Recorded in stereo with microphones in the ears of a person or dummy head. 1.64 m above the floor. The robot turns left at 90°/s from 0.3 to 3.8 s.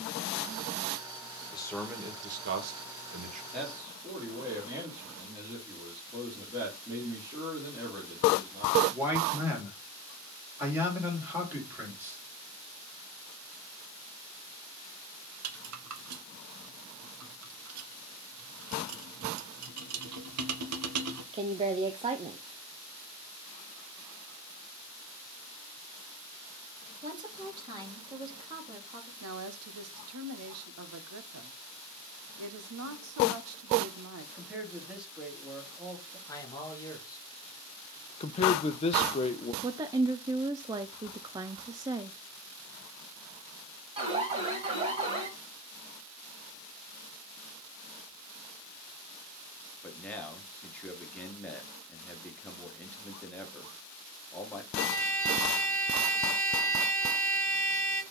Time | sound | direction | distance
1.5 | a man speaking | 25° left | 1.5 m
3.5 | a man speaking | 5° left (ahead or behind) | 3 m
8.9 | a man speaking | 10° right (ahead or behind) | 3.5 m
15.4 | a rattle | 85° right | 1.3 m
21.3 | a woman speaking | 30° right (ahead or behind) | 0.6 m
27.0 | a woman speaking | 25° right (ahead or behind) | 2.5 m
29.2 | a woman speaking | 80° right | 1.1 m
34.4 | a man speaking | 10° right (ahead or behind) | 2.5 m
36.3 | a man speaking | 15° left (ahead or behind) | 2.5 m
38.2 | a man speaking | 30° left (ahead or behind) | 0.9 m
39.6 | a woman speaking | 20° right (ahead or behind) | 0.5 m
44.0 | an alarm | 30° right (ahead or behind) | 2 m
49.8 | a man speaking | 5° left (ahead or behind) | 1.7 m
54.7 | a trumpet | 5° left (ahead or behind) | 4 m